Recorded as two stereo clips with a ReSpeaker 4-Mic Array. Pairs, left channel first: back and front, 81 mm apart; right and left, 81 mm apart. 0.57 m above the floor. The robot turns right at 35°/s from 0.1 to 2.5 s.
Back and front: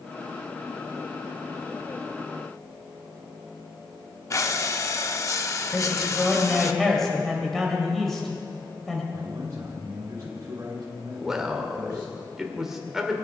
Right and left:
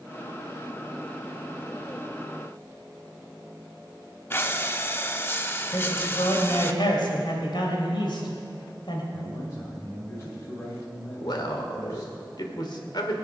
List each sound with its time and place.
4.3 s breathing: 140° right, 0.7 m
5.7 s a man speaking: 95° right, 3 m
9.1 s a man speaking: 55° right, 3.5 m
11.2 s a man speaking: 85° right, 1.8 m